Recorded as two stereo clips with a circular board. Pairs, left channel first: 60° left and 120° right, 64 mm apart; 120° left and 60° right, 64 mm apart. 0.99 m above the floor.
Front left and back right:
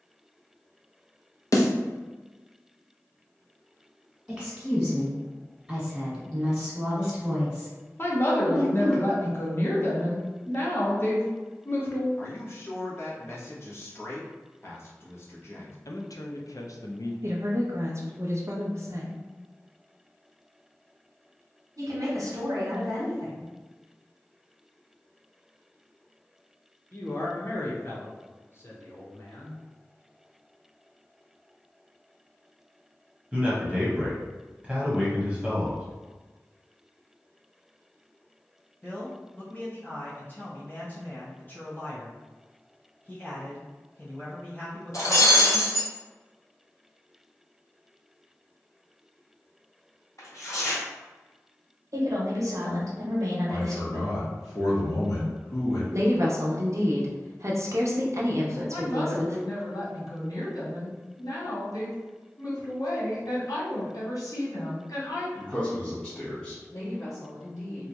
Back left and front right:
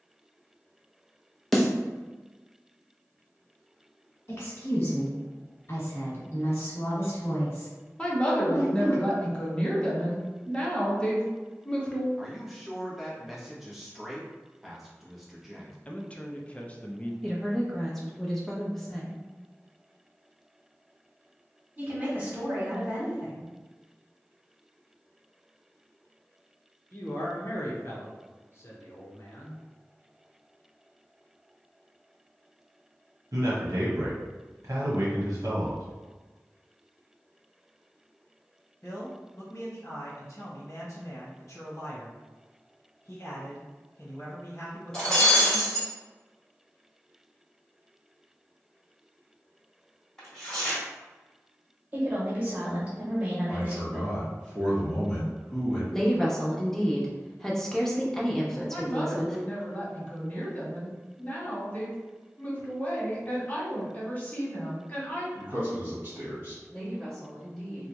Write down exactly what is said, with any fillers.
"Excuse me," I said in my suavest voice. My mother would "What never let me go near them, and now they've moved away." "Are you sure that message is straight?" asked Mister Gent. Emma turned to catch the meat. Peter hardly grasped what his brother was saying. You can make a story out of anything. "You are a merry fellow," said the old man. Soon after daybreak, Tad awakened his fellows. "Bill, look me in the eye and tell me man to man that you're a liar." He added, "Can you ever be happy with everything?" He could only be silent and remain under I the table. I forgot, for the moment, who had... Lady Russell, indeed, had scarcely any influence My with Elizabeth. My mother would never let me go near them, and now they've moved away, and I won't ever see them, and I... Your cousin is upstairs. Lady Russell, indeed,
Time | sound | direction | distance
1.5 | a snare drum | 35° left | 0.8 m
4.3 | a woman speaking | 160° left | 1.4 m
8.0 | a woman speaking | 55° left | 0.9 m
12.2 | a man speaking | 30° left | 1.1 m
15.8 | a man speaking | 55° left | 0.5 m
17.2 | a woman speaking | 155° right | 0.7 m
21.8 | a woman speaking | 110° right | 1.3 m
26.9 | a man speaking | 90° left | 1.0 m
33.3 | a man speaking | 50° right | 1.0 m
38.8 | a man speaking | 110° left | 1.2 m
44.9 | breaking glass | 40° left | 1.4 m
50.2 | tearing paper | 40° left | 1.6 m
51.9 | a woman speaking | 120° right | 1.3 m
53.5 | a man speaking | 50° left | 1.1 m
55.9 | a woman speaking | 155° right | 0.9 m
58.7 | a woman speaking | 50° left | 1.7 m
65.3 | a man speaking | 20° right | 1.4 m
66.7 | a woman speaking | 45° left | 1.6 m